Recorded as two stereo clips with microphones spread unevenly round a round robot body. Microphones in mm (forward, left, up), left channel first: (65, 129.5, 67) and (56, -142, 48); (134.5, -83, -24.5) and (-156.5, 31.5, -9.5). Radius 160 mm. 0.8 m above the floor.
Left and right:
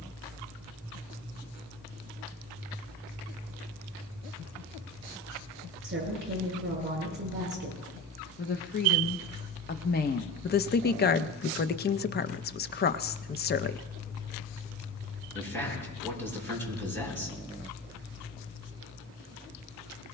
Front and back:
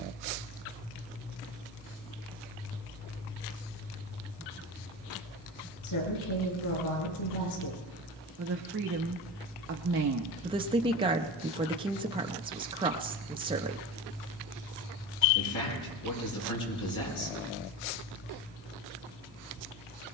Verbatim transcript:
Seven training for alliance and basket. For the freedom of man. With a sleepy guard before the king's apartments was cross and surly. In fact, what does the Frenchman possess?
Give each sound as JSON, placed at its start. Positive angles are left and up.
{"t": 5.8, "sound": "a woman speaking", "azimuth_deg": -40, "distance_m": 8.5}
{"t": 8.4, "sound": "a woman speaking", "azimuth_deg": 130, "distance_m": 0.6}
{"t": 10.4, "sound": "a woman speaking", "azimuth_deg": 95, "distance_m": 0.6}
{"t": 15.3, "sound": "a man speaking", "azimuth_deg": 5, "distance_m": 7.0}